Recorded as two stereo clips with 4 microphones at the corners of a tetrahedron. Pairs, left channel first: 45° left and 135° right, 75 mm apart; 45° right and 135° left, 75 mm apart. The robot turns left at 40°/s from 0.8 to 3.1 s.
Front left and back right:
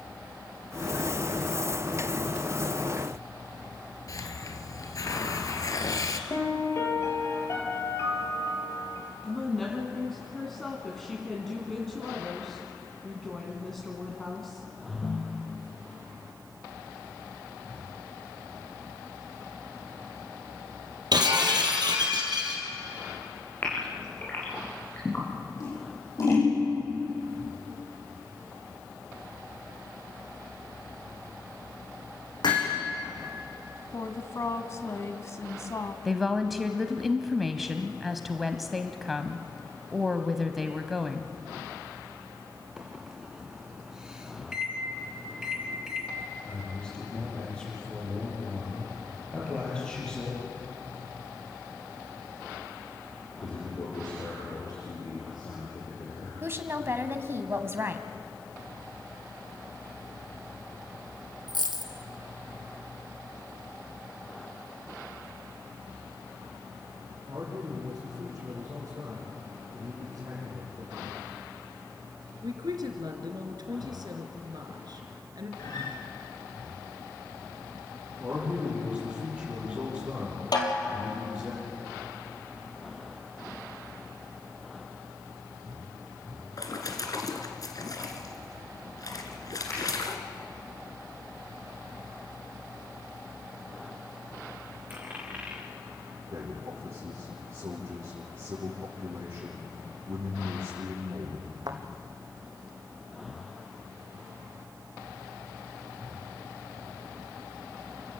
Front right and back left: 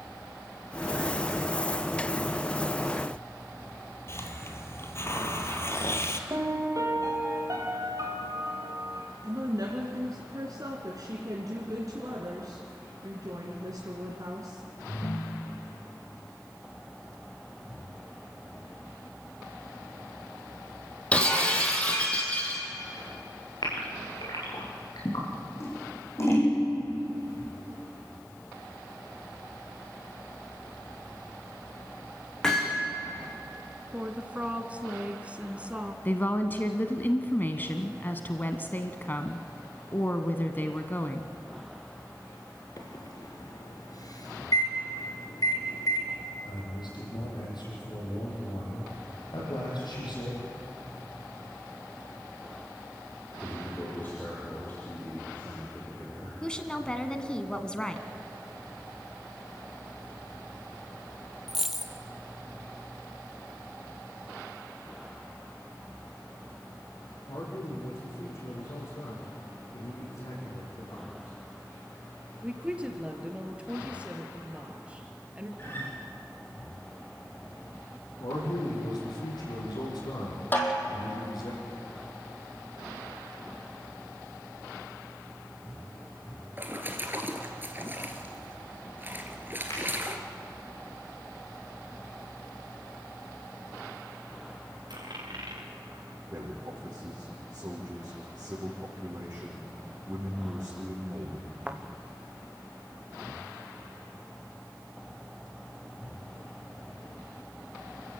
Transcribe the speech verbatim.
Emma never thinks of herself if she can do good to others, rejoined Mister Woodhouse. For the frog's legs and soft. They volunteered little information as to whence they had come, or whither they were going. At last she said, "Who should know better than he what was right?" We quitted London on the twenty-seventh of March, and our home was the future of his old style. There were officers, soldiers, civil population, women mostly in mourning.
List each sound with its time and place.
4.1 s a hiss: 5° left, 1.6 m
6.3 s a piano: 95° left, 3 m
9.2 s a woman speaking: 130° left, 2.5 m
14.9 s a ringtone: 15° right, 2 m
21.1 s breaking glass: 120° right, 3.5 m
23.6 s a gasp: 20° right, 6.5 m
25.6 s scissors: 5° left, 10 m
32.4 s hammering: 35° left, 7 m
33.9 s a woman speaking: 70° left, 1.7 m
36.0 s a woman speaking: 50° right, 1.0 m
42.8 s a microwave: 55° right, 2.5 m
46.4 s a man speaking: 35° right, 7.5 m
53.4 s a man speaking: 15° left, 5.5 m
56.4 s a woman speaking: 115° right, 1.5 m
61.5 s a dropped coin: 140° right, 1.7 m
67.3 s a man speaking: 80° right, 6.5 m
72.4 s a woman speaking: 155° right, 3 m
75.6 s a guitar: 15° left, 7 m
78.2 s a man speaking: 60° right, 8 m
80.5 s a snare drum: 20° left, 3.5 m
86.6 s a splash: 75° left, 2 m
89.7 s a finger snap: straight ahead, 9.5 m
94.9 s a dropped coin: 155° left, 4 m
96.3 s a man speaking: straight behind, 5 m
101.7 s a thud: 155° right, 2 m